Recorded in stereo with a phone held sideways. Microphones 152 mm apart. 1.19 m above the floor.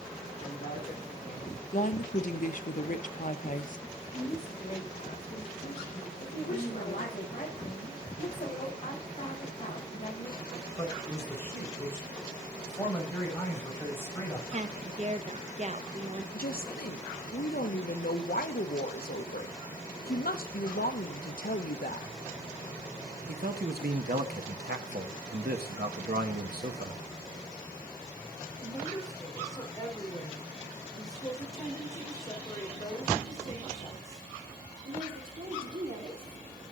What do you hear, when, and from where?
0.4 s a man speaking: 50° left (ahead or behind), 7.5 m
1.7 s a woman speaking: 60° left (ahead or behind), 0.8 m
4.1 s a woman speaking: 40° left (ahead or behind), 2.5 m
6.2 s a woman speaking: 45° left (ahead or behind), 6.5 m
8.8 s a woman speaking: 40° left (ahead or behind), 4.5 m
10.4 s a man speaking: 15° left (ahead or behind), 5.5 m
14.5 s a woman speaking: 50° right (ahead or behind), 0.8 m
16.3 s a woman speaking: 75° left (ahead or behind), 1.0 m
23.3 s a man speaking: 80° right, 1.4 m
28.6 s a woman speaking: 20° left (ahead or behind), 3.5 m
34.9 s a woman speaking: 70° right (ahead or behind), 3 m